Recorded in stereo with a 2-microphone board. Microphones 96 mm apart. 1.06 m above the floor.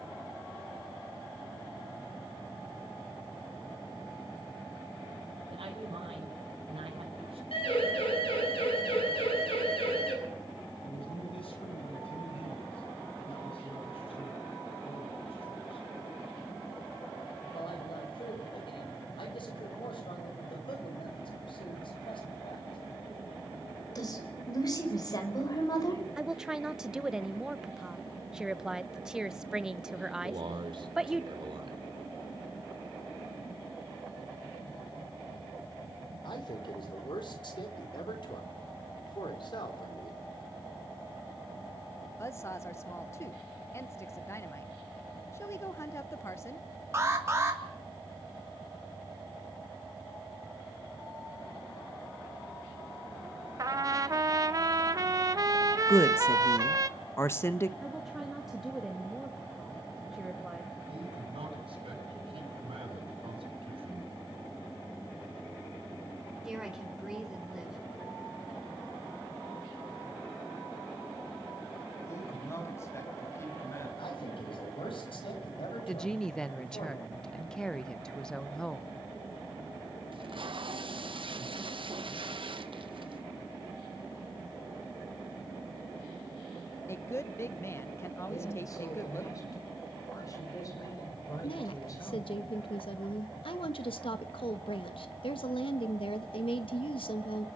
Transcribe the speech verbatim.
I do mine, and I have to. Well, I've learned further again. I disagree more strongly with the hoodlum methods pursued in suppressing facts. Does Lucy resemble her mother? I will try not to do it anymore, Papa, she replied, the tears springing to her eyes. Lies. But you... I think it is the worst step you ever took. For himself, I mean. Buzzsaws are small too, and sticks of dynamite. Shall we go hunt up the parson? Good, said he. Our syndic... I will try not to do it anymore, Papa, she replied. You could not expect to keep command of the Constitution. Here I can breathe and live. You could not expect to keep command. I think it is the worst step you ever took. The genie then returned and carried him to his own home. A good big man can always take a good look. Mac, said Jacob to me suddenly, I want you to stop at Cold Branch. There's a landing there that they made to use sometime.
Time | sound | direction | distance
5.5 | a woman speaking | 75° right (ahead or behind) | 4.5 m
7.5 | a siren | 80° left | 9 m
10.8 | a man speaking | 85° left | 9 m
17.5 | a man speaking | 65° left (ahead or behind) | 6.5 m
23.9 | a woman speaking | 45° left (ahead or behind) | 5.5 m
26.2 | a woman speaking | 5° right (ahead or behind) | 0.7 m
30.2 | a man speaking | 60° right (ahead or behind) | 2.5 m
36.2 | a man speaking | 60° left (ahead or behind) | 4 m
42.2 | a woman speaking | 30° left (ahead or behind) | 0.8 m
46.9 | an alarm | 30° right (ahead or behind) | 3 m
53.6 | a trumpet | 40° right (ahead or behind) | 0.8 m
55.9 | a woman speaking | 25° left (ahead or behind) | 0.9 m
57.8 | a woman speaking | 5° right (ahead or behind) | 1.8 m
60.9 | a man speaking | 75° right (ahead or behind) | 6.5 m
66.4 | a woman speaking | 5° right (ahead or behind) | 4 m
72.1 | a man speaking | 30° left (ahead or behind) | 6 m
74.0 | a man speaking | 70° left (ahead or behind) | 6 m
75.9 | a woman speaking | 10° left (ahead or behind) | 0.7 m
80.1 | tape being pulled | 65° right (ahead or behind) | 0.8 m
86.9 | a woman speaking | 30° left (ahead or behind) | 0.6 m
88.3 | a man speaking | 40° left (ahead or behind) | 5.5 m
91.4 | a woman speaking | 70° left (ahead or behind) | 1.4 m